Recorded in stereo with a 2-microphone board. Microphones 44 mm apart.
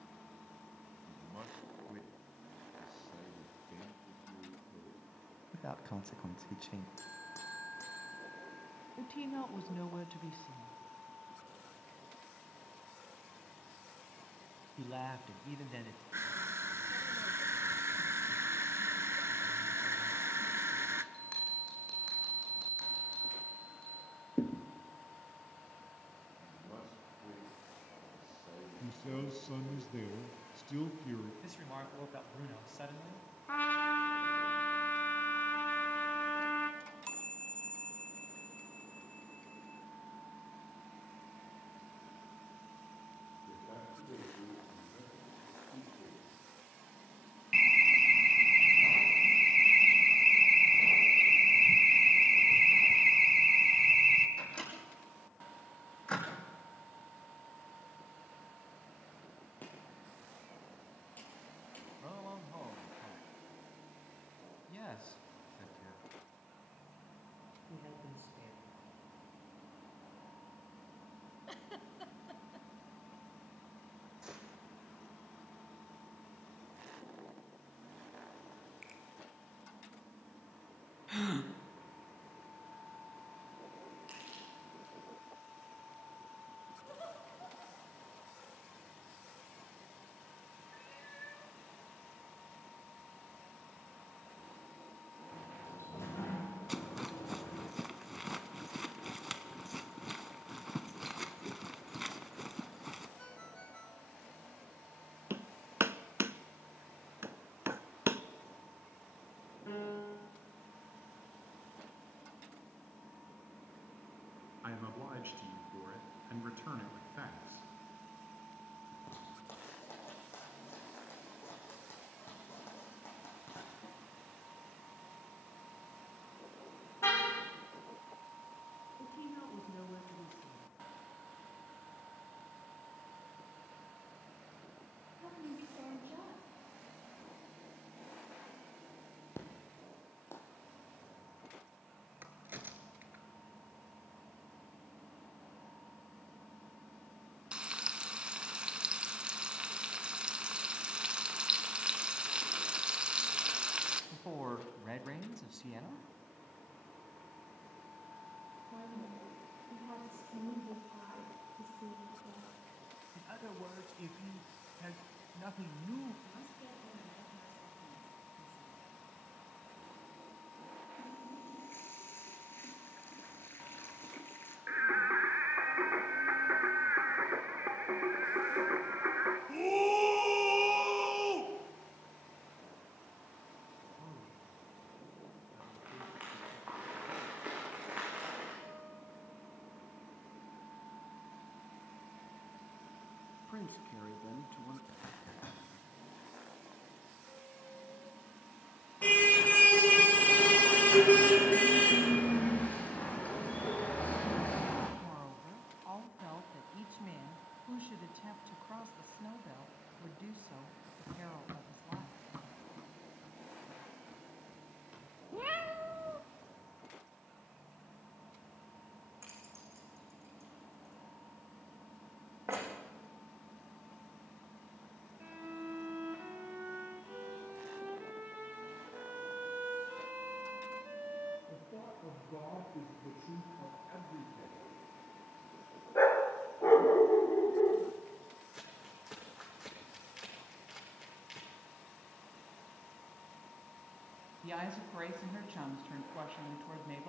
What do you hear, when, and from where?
1.1 s a man speaking: 35° right (ahead or behind), 1.2 m; by 5.1 s 20° left (ahead or behind), 1.9 m
5.5 s a man speaking: 20° left (ahead or behind), 1.0 m
7.0 s a buzzer: 80° left, 4 m
9.0 s a woman speaking: 35° left (ahead or behind), 1.1 m
14.8 s a man speaking: 5° right (ahead or behind), 1.1 m
16.1 s crushing: 70° right (ahead or behind), 0.8 m
21.1 s a bell: 20° left (ahead or behind), 4 m
24.4 s a thud: 40° left (ahead or behind), 1.6 m
26.4 s a man speaking: 20° right (ahead or behind), 8 m
28.8 s a man speaking: 5° left (ahead or behind), 1.2 m
31.4 s a man speaking: 10° right (ahead or behind), 1.6 m
33.5 s a trumpet: 45° left (ahead or behind), 2.5 m
36.8 s a chime: 20° left (ahead or behind), 0.7 m
43.5 s a man speaking: 60° left (ahead or behind), 8 m
47.5 s an alarm: 5° right (ahead or behind), 1.4 m
54.4 s a microwave: 25° left (ahead or behind), 7 m
59.6 s chopping: 40° left (ahead or behind), 6.5 m
62.0 s a man speaking: 25° right (ahead or behind), 1.3 m
64.7 s a man speaking: 25° left (ahead or behind), 1.6 m
67.7 s a man speaking: 55° right (ahead or behind), 4 m
71.5 s a giggle: 5° left (ahead or behind), 0.9 m
74.2 s a gunshot: 10° right (ahead or behind), 4 m
78.8 s a finger snap: 10° right (ahead or behind), 3 m
81.1 s a gasp: 10° right (ahead or behind), 1.5 m
84.1 s crushing: 40° right (ahead or behind), 8.5 m
86.9 s laughter: 35° left (ahead or behind), 1.4 m
90.7 s a cat meowing: 30° left (ahead or behind), 1.7 m
95.3 s a sliding door: 80° left, 4.5 m
96.7 s a rattle: centre (ahead or behind), 1.1 m
103.2 s a ringtone: 20° left (ahead or behind), 1.8 m
105.3 s hammering: 65° right (ahead or behind), 0.5 m
109.7 s a piano: 85° left, 6.5 m
114.6 s a man speaking: 50° right (ahead or behind), 2.5 m
118.9 s a zipper: 65° left (ahead or behind), 7 m
123.8 s a snare drum: 65° left (ahead or behind), 6.5 m
127.0 s a car horn: 85° left, 6 m
129.0 s a woman speaking: 55° left (ahead or behind), 3 m
135.2 s a woman speaking: 50° right (ahead or behind), 5 m
139.4 s an explosion: 65° left (ahead or behind), 3 m
142.2 s a crack: 45° right (ahead or behind), 1.7 m
147.5 s frying: 20° right (ahead or behind), 1.0 m
154.1 s a man speaking: 10° right (ahead or behind), 1.3 m
158.7 s a woman speaking: 60° right (ahead or behind), 6 m
163.2 s a man speaking: 25° right (ahead or behind), 1.1 m
166.2 s a woman speaking: 50° left (ahead or behind), 3 m
171.0 s a running tap: 55° left (ahead or behind), 2.5 m
174.7 s singing: 55° right (ahead or behind), 1.4 m
179.5 s a scream: 5° right (ahead or behind), 2.0 m
184.0 s a man speaking: 55° right (ahead or behind), 2.5 m
185.6 s a rattle: 35° right (ahead or behind), 7.5 m
188.6 s a guitar: 60° right (ahead or behind), 3 m
193.4 s a man speaking: 40° left (ahead or behind), 1.3 m
194.9 s a zipper: 50° left (ahead or behind), 4 m
197.3 s a squeak: 55° left (ahead or behind), 1.5 m
199.0 s a car horn: 30° left (ahead or behind), 4 m
205.0 s a woman speaking: 35° right (ahead or behind), 1.3 m
211.1 s running footsteps: 70° right (ahead or behind), 0.8 m; by 215.1 s 25° right (ahead or behind), 5.5 m
215.3 s a cat meowing: 40° right (ahead or behind), 0.8 m
219.2 s keys jangling: 80° right, 8 m
225.2 s a violin: 35° right (ahead or behind), 2.5 m
231.5 s a man speaking: 65° left (ahead or behind), 3.5 m
235.9 s a dog barking: 60° left (ahead or behind), 1.3 m
238.5 s crumpling: 10° right (ahead or behind), 8.5 m
244.4 s a woman speaking: 25° right (ahead or behind), 1.7 m